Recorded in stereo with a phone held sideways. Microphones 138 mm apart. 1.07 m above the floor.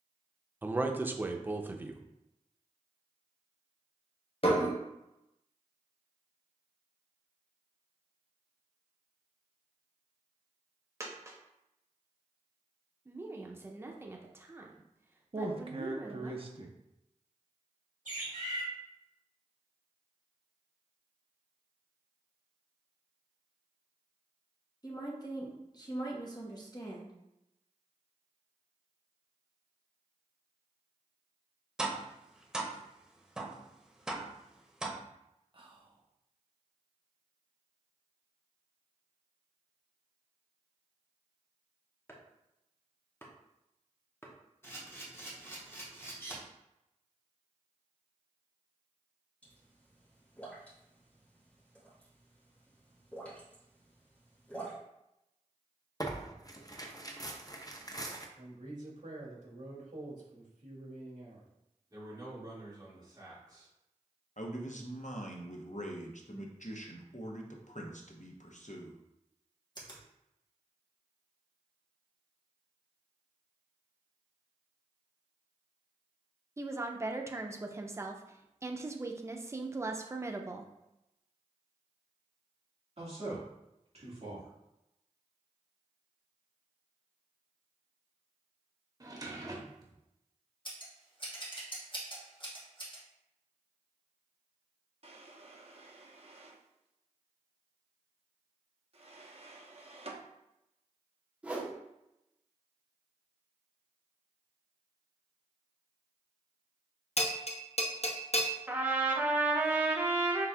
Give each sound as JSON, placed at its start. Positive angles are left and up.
{"t": 0.6, "sound": "a man speaking", "side_deg": -15, "distance_m": 0.5}
{"t": 4.4, "sound": "dishes clattering", "side_deg": 45, "distance_m": 0.7}
{"t": 11.0, "sound": "a dropped coin", "side_deg": -20, "distance_m": 0.9}
{"t": 13.1, "sound": "a woman speaking", "side_deg": -20, "distance_m": 0.5}
{"t": 15.3, "sound": "a man speaking", "side_deg": -45, "distance_m": 0.6}
{"t": 18.1, "sound": "a bird", "side_deg": -75, "distance_m": 1.4}
{"t": 24.8, "sound": "a woman speaking", "side_deg": 30, "distance_m": 1.0}
{"t": 31.8, "sound": "tapping", "side_deg": -5, "distance_m": 0.7}
{"t": 35.5, "sound": "whispering", "side_deg": -40, "distance_m": 0.9}
{"t": 42.1, "sound": "chopping", "side_deg": 15, "distance_m": 0.8}
{"t": 44.6, "sound": "a camera shutter", "side_deg": 20, "distance_m": 1.4}
{"t": 49.4, "sound": "a pop", "side_deg": 10, "distance_m": 1.5}
{"t": 56.0, "sound": "tearing paper", "side_deg": 30, "distance_m": 0.5}
{"t": 58.4, "sound": "a man speaking", "side_deg": -70, "distance_m": 1.8}
{"t": 61.9, "sound": "a man speaking", "side_deg": -30, "distance_m": 2.0}
{"t": 64.4, "sound": "a man speaking", "side_deg": 65, "distance_m": 0.7}
{"t": 69.8, "sound": "a finger snap", "side_deg": 35, "distance_m": 1.1}
{"t": 76.6, "sound": "a woman speaking", "side_deg": -20, "distance_m": 0.5}
{"t": 83.0, "sound": "a man speaking", "side_deg": -50, "distance_m": 2.0}
{"t": 89.0, "sound": "a drawer", "side_deg": -30, "distance_m": 0.7}
{"t": 90.7, "sound": "scissors", "side_deg": 40, "distance_m": 1.1}
{"t": 95.0, "sound": "a drawer", "side_deg": -50, "distance_m": 0.7}
{"t": 101.4, "sound": "a whoosh", "side_deg": -10, "distance_m": 0.8}
{"t": 107.2, "sound": "a bell", "side_deg": 50, "distance_m": 0.6}
{"t": 108.7, "sound": "a trumpet", "side_deg": -15, "distance_m": 0.7}